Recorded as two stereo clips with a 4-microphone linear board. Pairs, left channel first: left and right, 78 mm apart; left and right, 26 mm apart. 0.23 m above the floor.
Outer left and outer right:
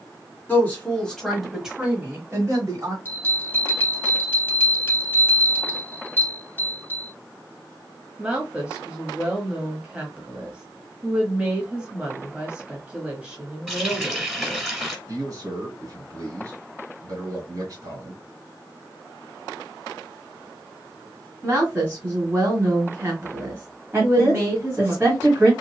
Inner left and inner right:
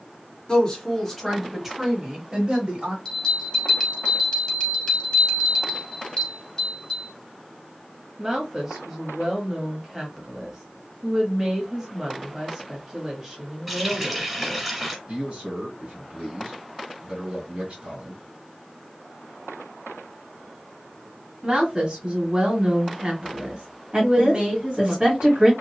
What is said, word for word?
Those fools tried to betray me, and then the oct... Malthus was a well-known capitalist who had made his money by speculation in railways. Deal, sir, if you please. Better luck next time. Malthus was a well-known capitalist and who had made his... The spectre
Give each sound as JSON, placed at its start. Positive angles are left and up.
{"t": 0.5, "sound": "a woman speaking", "side_deg": 25, "distance_m": 1.6}
{"t": 3.0, "sound": "a bell", "side_deg": 25, "distance_m": 1.2}
{"t": 8.2, "sound": "a woman speaking", "side_deg": -15, "distance_m": 1.1}
{"t": 13.7, "sound": "a running tap", "side_deg": -5, "distance_m": 1.3}
{"t": 15.1, "sound": "a man speaking", "side_deg": -45, "distance_m": 1.9}
{"t": 21.4, "sound": "a woman speaking", "side_deg": -30, "distance_m": 1.6}
{"t": 23.9, "sound": "a woman speaking", "side_deg": -25, "distance_m": 1.6}